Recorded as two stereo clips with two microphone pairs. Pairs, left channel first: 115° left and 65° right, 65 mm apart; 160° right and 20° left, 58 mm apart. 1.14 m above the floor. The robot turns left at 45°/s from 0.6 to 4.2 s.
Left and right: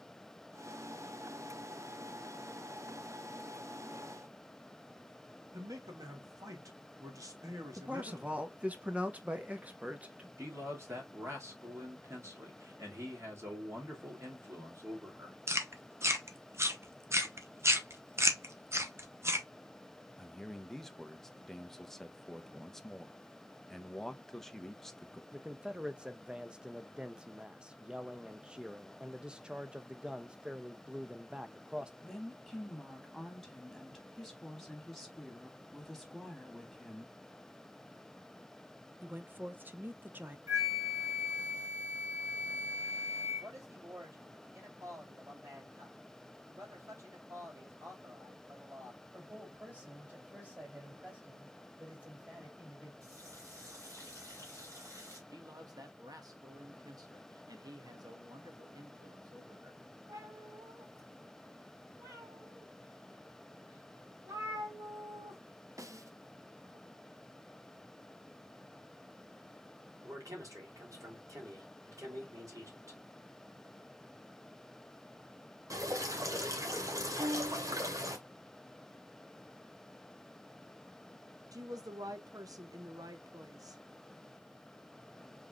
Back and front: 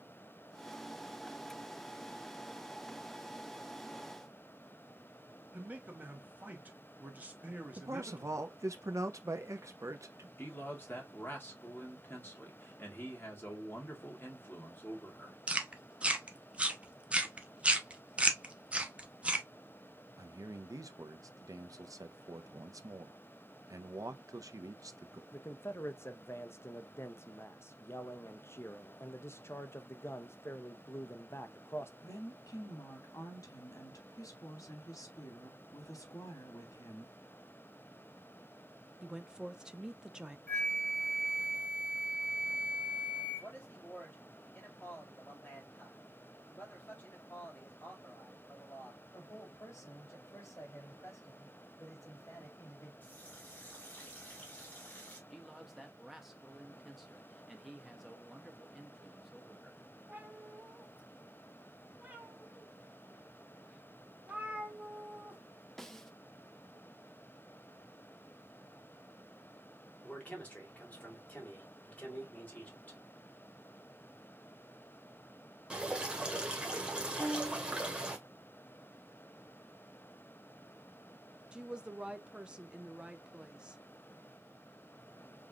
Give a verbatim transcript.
To make a man fight where despair is inevitable. Parsifal is pronounced by experts. He loves that rascal intensely, and he has a wonderful influence over her. On hearing these words, the damsel set forth once more, and walked till she reached the goal. The Confederates advanced in a dense mass, yelling and cheering, and the discharge of the guns fairly blew them back across. Then King Mark armed him and took his horse and his spear, with a squire with him. He went forth to meet the giant. What is the origin of inequality among mankind? Whether such inequality is authorized by the law? The whole person, which at first sight had impressed me, with its emphatic individual. He loves that rascal intensely, and he has a wonderful influence over her. The word chemistry comes from chemi, and chemi means agent. She was the right person in the right place.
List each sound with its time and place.
5.5 s a man speaking: 40° right, 1.7 m
7.8 s a man speaking: straight ahead, 1.0 m
10.4 s a man speaking: 105° right, 2.5 m
15.5 s chewing: 40° right, 0.8 m
20.2 s a man speaking: 30° left, 0.7 m
25.3 s a man speaking: 135° right, 0.6 m
32.0 s a woman speaking: 155° right, 2.5 m
39.0 s a woman speaking: 45° right, 0.6 m
40.5 s a flute: 100° right, 3 m
43.4 s a man speaking: 100° right, 3 m
49.1 s a man speaking: 130° right, 3 m
53.0 s a running tap: 100° right, 3.5 m
55.3 s a man speaking: 65° right, 1.4 m
60.1 s a cat meowing: 40° right, 2.5 m
65.8 s a snare drum: 75° right, 0.7 m
70.0 s a man speaking: 95° right, 3 m
75.7 s dripping: 50° right, 1.6 m
77.2 s a violin: 100° right, 3 m
81.5 s a woman speaking: 50° right, 0.7 m